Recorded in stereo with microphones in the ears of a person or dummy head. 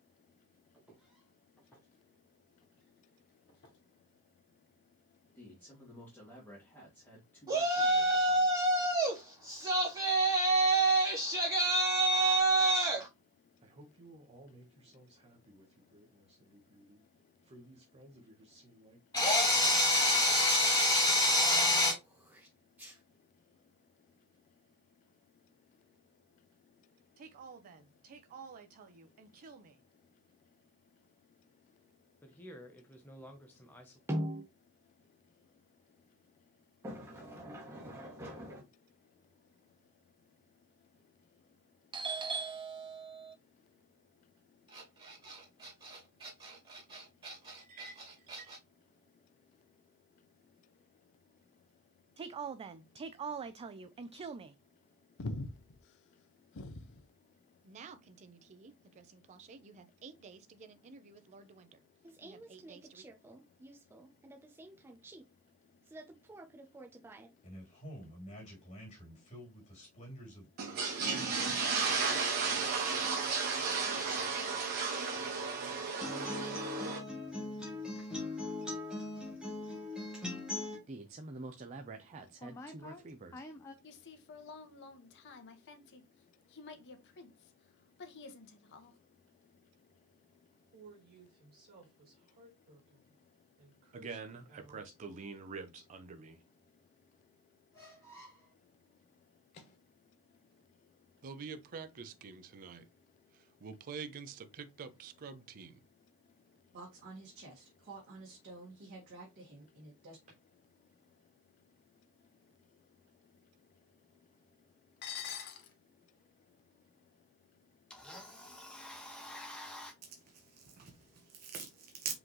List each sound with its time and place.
0.7 s footsteps: centre (ahead or behind), 3.5 m; by 3.8 s 50° left (ahead or behind), 2.5 m
5.3 s a man speaking: 15° left (ahead or behind), 3 m
7.5 s a shout: 20° right (ahead or behind), 3.5 m
13.6 s a man speaking: 30° right (ahead or behind), 1.4 m
19.1 s a drill: 25° left (ahead or behind), 3.5 m
22.0 s throat clearing: 10° right (ahead or behind), 2.5 m
27.2 s a woman speaking: 40° right (ahead or behind), 1.1 m
32.2 s a man speaking: 10° left (ahead or behind), 0.9 m
34.1 s a snare drum: 10° right (ahead or behind), 1.3 m
36.8 s a sliding door: 15° right (ahead or behind), 2.5 m
41.9 s a doorbell: 25° right (ahead or behind), 0.5 m
44.7 s an alarm clock: 20° right (ahead or behind), 3.5 m
47.6 s a clink: 35° right (ahead or behind), 0.9 m
52.2 s a woman speaking: 25° right (ahead or behind), 0.5 m
55.2 s breathing: 65° left (ahead or behind), 0.7 m
57.6 s a woman speaking: 40° right (ahead or behind), 1.1 m
62.0 s a woman speaking: 15° right (ahead or behind), 0.8 m
67.4 s a man speaking: 40° left (ahead or behind), 4 m
70.6 s a toilet flushing: 45° right (ahead or behind), 1.4 m
76.0 s a guitar: centre (ahead or behind), 2.5 m
80.9 s a man speaking: 25° right (ahead or behind), 0.6 m
82.4 s a woman speaking: 15° left (ahead or behind), 0.7 m
83.8 s a woman speaking: 60° left (ahead or behind), 1.6 m
90.7 s a woman speaking: 45° right (ahead or behind), 3 m
93.9 s a man speaking: 35° right (ahead or behind), 1.1 m
97.7 s a squeak: 15° left (ahead or behind), 2.5 m
99.5 s a microwave: 35° left (ahead or behind), 1.0 m
101.2 s a man speaking: 50° right (ahead or behind), 1.0 m
106.7 s a woman speaking: 50° right (ahead or behind), 2 m
110.3 s a drawer: 35° right (ahead or behind), 3 m
115.0 s dishes clattering: 55° left (ahead or behind), 1.5 m
117.9 s a blender: 5° left (ahead or behind), 1.4 m
120.0 s tearing paper: 45° right (ahead or behind), 1.4 m